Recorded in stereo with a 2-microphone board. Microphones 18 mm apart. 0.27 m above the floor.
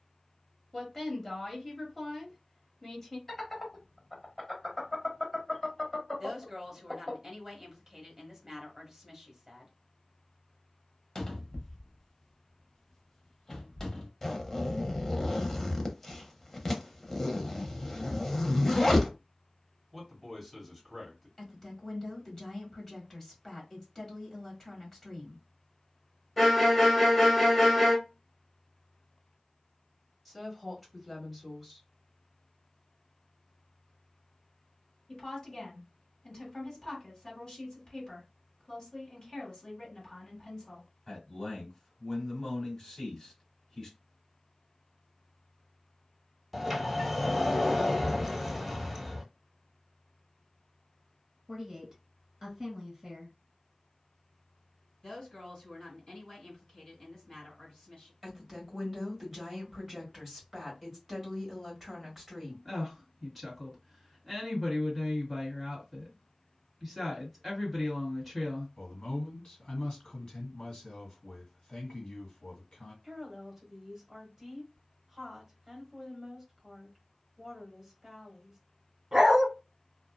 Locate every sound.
0.7 s a woman speaking: 20° left (ahead or behind), 1.1 m
3.3 s laughter: 15° left (ahead or behind), 0.9 m
6.2 s a woman speaking: 20° right (ahead or behind), 1.0 m
11.2 s a cupboard door: 25° left (ahead or behind), 0.7 m
14.2 s a zipper: 20° left (ahead or behind), 0.5 m
19.9 s a man speaking: 10° left (ahead or behind), 1.7 m
21.4 s a woman speaking: 20° left (ahead or behind), 1.3 m
26.4 s a violin: 10° left (ahead or behind), 0.9 m
30.2 s a woman speaking: 5° left (ahead or behind), 1.2 m
35.1 s a woman speaking: 40° left (ahead or behind), 1.8 m
41.1 s a man speaking: 20° left (ahead or behind), 1.2 m
46.5 s a sliding door: 5° left (ahead or behind), 1.0 m
51.5 s a woman speaking: 25° right (ahead or behind), 1.5 m
55.0 s a woman speaking: 40° left (ahead or behind), 2.0 m
58.2 s a woman speaking: 10° right (ahead or behind), 1.5 m
62.6 s a woman speaking: 10° left (ahead or behind), 1.9 m
68.8 s a man speaking: 50° left (ahead or behind), 1.6 m
73.0 s a woman speaking: 15° right (ahead or behind), 1.2 m
79.1 s a dog barking: 25° right (ahead or behind), 1.1 m